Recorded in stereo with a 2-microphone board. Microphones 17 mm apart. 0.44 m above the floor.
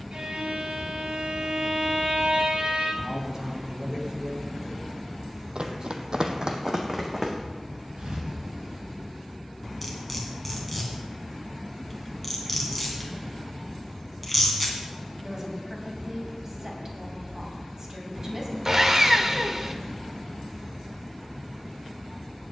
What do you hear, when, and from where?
0.1 s a violin: 70° right (ahead or behind), 1.4 m
3.0 s a man speaking: 40° right (ahead or behind), 3.5 m
5.5 s running footsteps: 70° right (ahead or behind), 1.2 m; by 7.3 s 25° right (ahead or behind), 2.5 m
8.0 s a thud: 75° right (ahead or behind), 3 m
9.8 s cutlery clinking: 5° right (ahead or behind), 2.5 m
15.2 s a woman speaking: 35° right (ahead or behind), 2.5 m
18.6 s sawing: 25° right (ahead or behind), 0.9 m